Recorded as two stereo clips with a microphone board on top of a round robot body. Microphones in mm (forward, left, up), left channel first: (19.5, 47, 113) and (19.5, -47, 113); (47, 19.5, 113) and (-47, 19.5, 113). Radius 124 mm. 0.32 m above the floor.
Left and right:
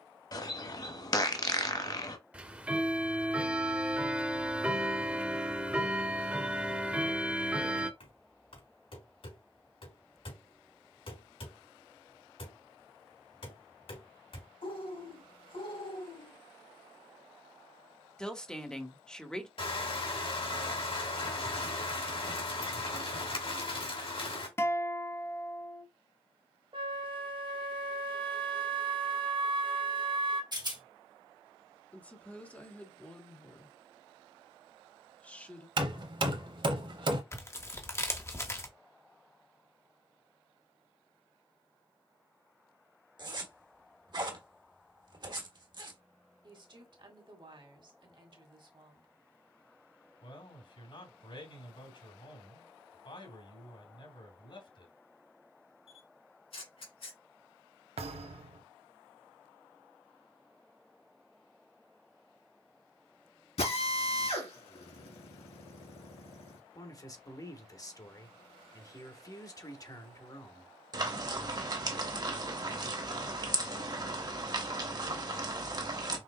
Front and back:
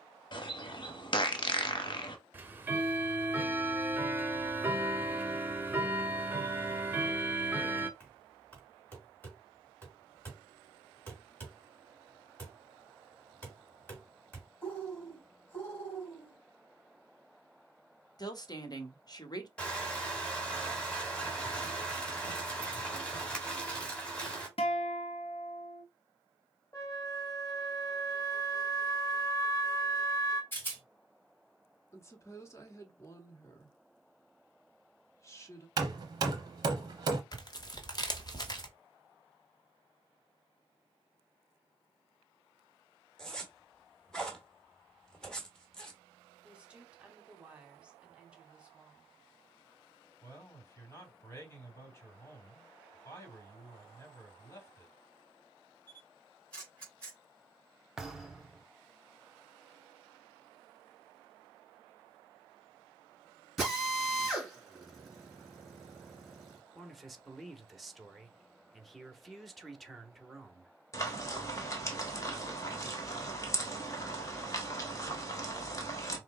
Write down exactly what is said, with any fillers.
Still standing, she reached. And suppose I had won her. Should I? They stooped under the wires and entered the swamp. Well, if you're not bragging about your home, if I were you, I'd never have left it. Boniface believed this story, and he refused to return to Rome.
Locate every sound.
0.3 s a bird: 40° left, 0.8 m
2.3 s ticking: 150° right, 0.9 m
8.0 s knocking: 70° left, 3.5 m
14.6 s a bird: 70° left, 3 m
18.2 s a woman speaking: 10° left, 1.1 m
19.6 s crushing: 80° left, 2 m
24.6 s a guitar: 25° left, 0.7 m
26.7 s a flute: 55° right, 0.9 m
30.5 s a rattle: 65° right, 1.6 m
31.9 s a woman speaking: 25° left, 1.4 m
35.8 s hammering: 130° right, 0.8 m
37.3 s tearing paper: 35° left, 1.1 m
43.2 s a zipper: 80° right, 1.6 m
46.4 s a woman speaking: 105° right, 1.7 m
50.2 s a man speaking: 65° left, 2.5 m
55.9 s a camera shutter: 75° left, 2.5 m
58.0 s a thud: 95° right, 0.7 m
63.6 s a drill: 90° left, 3 m
66.8 s a man speaking: 90° left, 1.2 m
70.9 s frying: 50° right, 1.2 m